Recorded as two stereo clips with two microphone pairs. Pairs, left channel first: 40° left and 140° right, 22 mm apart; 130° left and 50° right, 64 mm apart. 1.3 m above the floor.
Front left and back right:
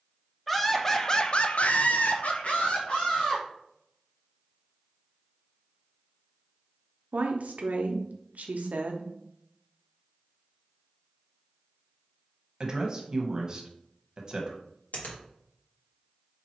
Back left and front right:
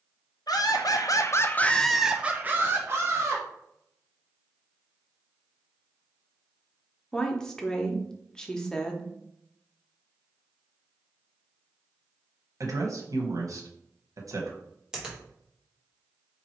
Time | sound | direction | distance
0.5 | laughter | 125° left | 0.8 m
7.1 | a woman speaking | 150° right | 0.8 m
12.6 | a woman speaking | 80° right | 1.1 m
14.9 | a finger snap | 35° left | 1.6 m